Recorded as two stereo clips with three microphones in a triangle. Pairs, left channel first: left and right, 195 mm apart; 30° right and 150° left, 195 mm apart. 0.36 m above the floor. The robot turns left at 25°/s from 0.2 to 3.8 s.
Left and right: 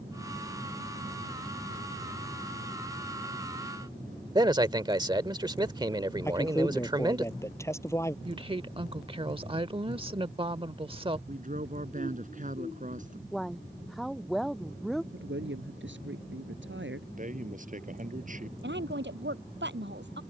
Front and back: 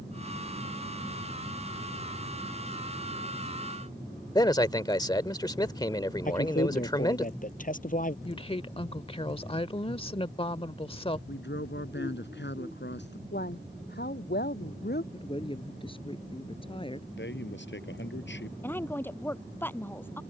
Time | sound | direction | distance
4.3 | a man speaking | 65° right | ?
6.2 | a man speaking | 15° left | ?
8.2 | a woman speaking | 60° right | ?
11.3 | a woman speaking | 45° right | ?
13.3 | a woman speaking | straight ahead | ?
15.1 | a woman speaking | 95° right | ?
17.1 | a man speaking | 45° right | ?
18.6 | a woman speaking | 110° right | ?